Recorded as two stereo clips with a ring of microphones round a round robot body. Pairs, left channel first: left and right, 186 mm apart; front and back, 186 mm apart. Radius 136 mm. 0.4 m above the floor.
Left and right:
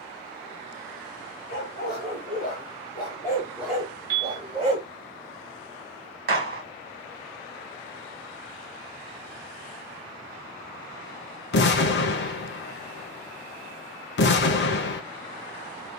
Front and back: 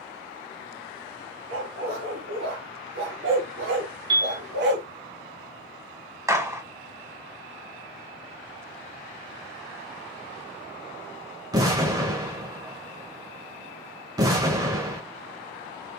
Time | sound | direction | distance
1.5 | a dog barking | 135° left | 1.9 m
4.1 | a piano | 115° right | 1.1 m
6.3 | a gunshot | 110° right | 1.9 m
11.5 | an explosion | 110° left | 0.8 m